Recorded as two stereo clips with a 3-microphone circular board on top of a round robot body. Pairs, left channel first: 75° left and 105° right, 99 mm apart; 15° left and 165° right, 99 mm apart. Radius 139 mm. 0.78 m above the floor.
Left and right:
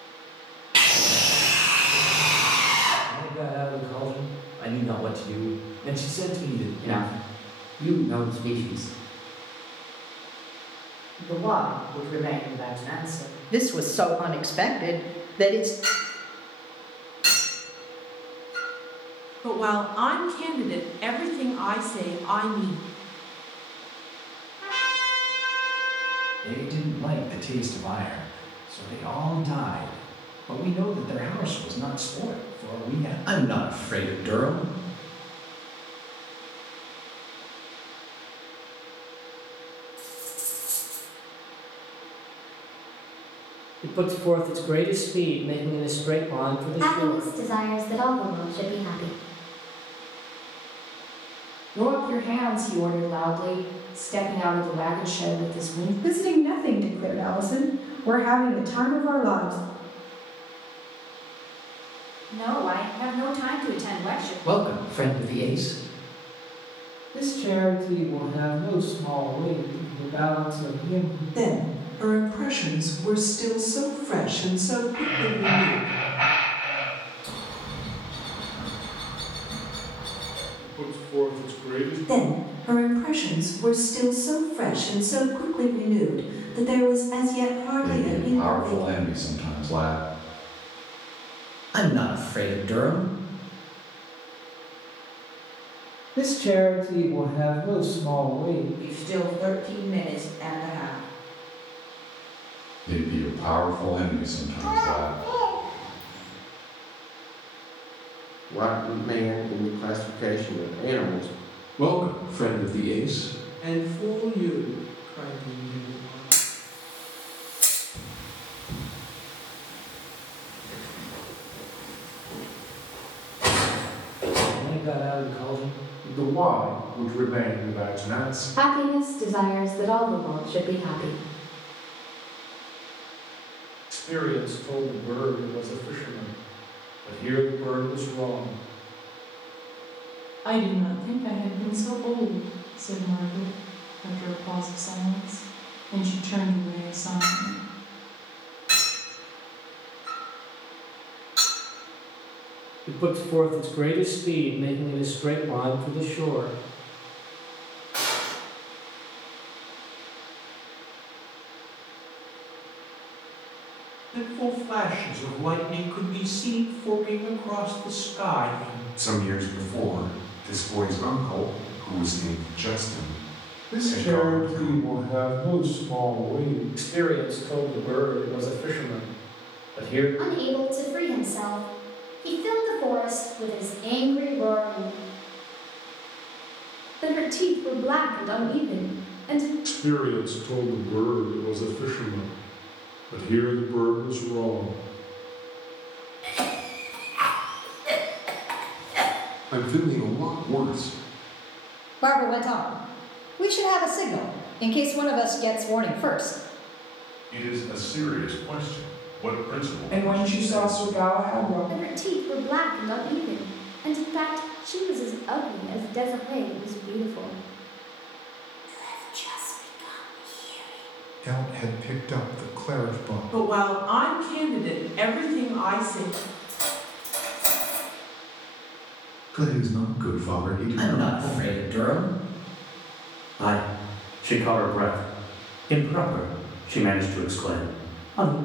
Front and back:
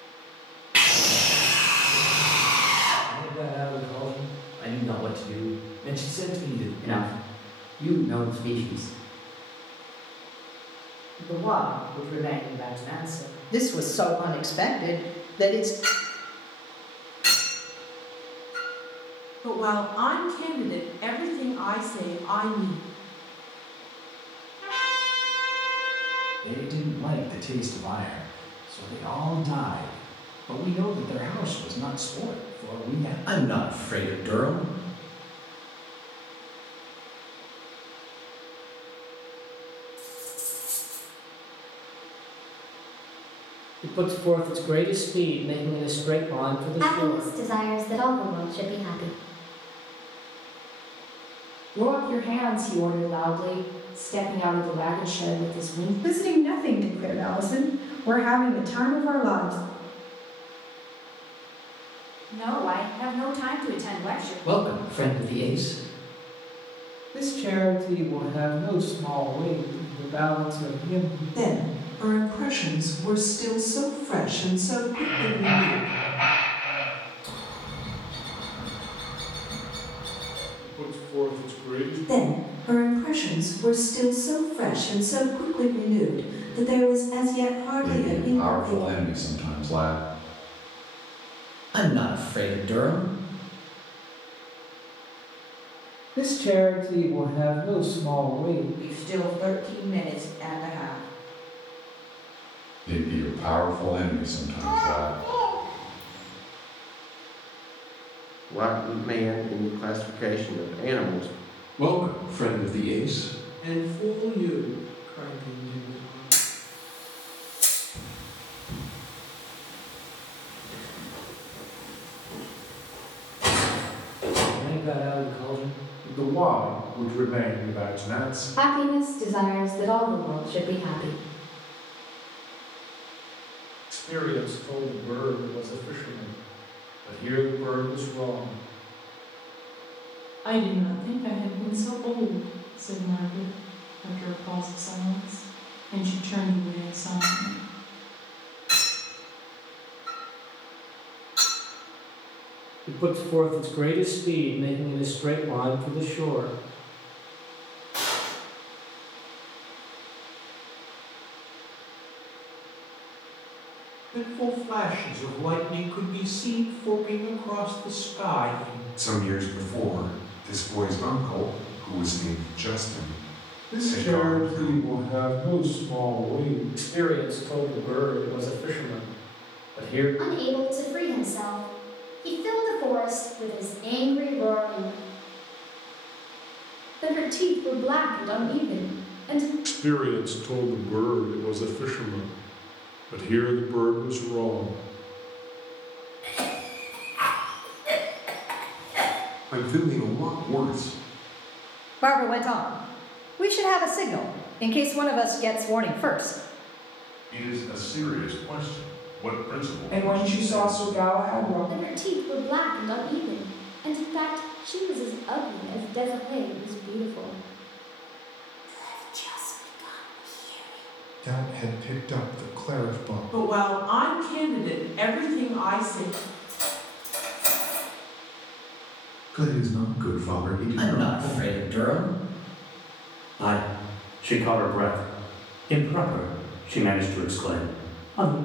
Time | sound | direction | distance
0.7 | a scream | 90° right | 0.9 m
3.1 | a man speaking | 100° right | 1.1 m
6.8 | a man speaking | 60° right | 0.9 m
11.2 | a man speaking | 45° right | 1.9 m
13.5 | a woman speaking | 30° right | 0.5 m
15.8 | a clink | 55° right | 1.2 m
19.4 | a woman speaking | 15° right | 0.6 m
24.6 | a trumpet | 20° left | 0.8 m
26.4 | a man speaking | 175° right | 0.8 m
33.3 | a man speaking | 35° right | 0.7 m
40.0 | a dropped coin | 10° left | 1.4 m
43.8 | a man speaking | 150° right | 0.6 m
46.8 | a woman speaking | 110° left | 0.7 m
51.8 | a woman speaking | 20° right | 1.4 m
56.0 | a woman speaking | 70° right | 1.1 m
62.3 | a woman speaking | 110° right | 0.9 m
64.5 | a woman speaking | 25° left | 1.0 m
67.1 | a man speaking | 110° left | 0.8 m
71.3 | a woman speaking | 30° right | 1.7 m
74.9 | breathing | 40° right | 2.0 m
77.2 | a bird | 45° left | 1.0 m
80.6 | a man speaking | 10° left | 1.3 m
82.1 | a woman speaking | 35° right | 1.7 m
87.8 | a man speaking | 145° right | 0.6 m
91.7 | a man speaking | 155° right | 0.6 m
96.2 | a man speaking | 25° left | 0.7 m
98.8 | a woman speaking | 50° right | 0.9 m
102.9 | a man speaking | 95° left | 1.2 m
104.6 | a child speaking | 10° left | 1.1 m
108.5 | a man speaking | 90° left | 0.6 m
111.8 | a woman speaking | 20° left | 1.5 m
113.6 | a woman speaking | 10° right | 1.4 m
116.3 | a camera shutter | straight ahead | 0.9 m
117.9 | cutlery clinking | straight ahead | 1.8 m
124.6 | a man speaking | 70° left | 0.7 m
126.0 | a man speaking | 55° right | 1.6 m
128.6 | a woman speaking | 45° right | 1.4 m
133.9 | a man speaking | straight ahead | 1.9 m
140.4 | a woman speaking | 60° left | 1.0 m
147.2 | a clink | 45° right | 1.6 m
152.9 | a man speaking | 145° right | 0.6 m
157.9 | a gunshot | 5° left | 1.5 m
164.1 | a man speaking | 20° right | 1.7 m
169.0 | a man speaking | 40° right | 1.2 m
173.7 | a man speaking | 35° right | 1.6 m
176.8 | a man speaking | straight ahead | 1.9 m
180.2 | a woman speaking | 40° right | 1.1 m
187.0 | a woman speaking | 145° right | 0.7 m
189.7 | a man speaking | 105° left | 0.6 m
196.2 | a cough | 35° right | 0.7 m
199.5 | a man speaking | 110° right | 0.6 m
202.0 | a woman speaking | 85° left | 0.5 m
207.3 | a man speaking | 30° right | 1.8 m
209.9 | a woman speaking | 30° left | 0.9 m
211.7 | a woman speaking | 150° right | 0.5 m
218.7 | whispering | 65° left | 0.6 m
221.2 | a man speaking | 165° right | 0.6 m
223.3 | a woman speaking | 40° right | 1.2 m
226.1 | a dropped coin | 15° left | 1.5 m
229.3 | a man speaking | 5° left | 1.1 m
230.8 | a man speaking | 50° right | 1.6 m
233.4 | a man speaking | 25° left | 1.4 m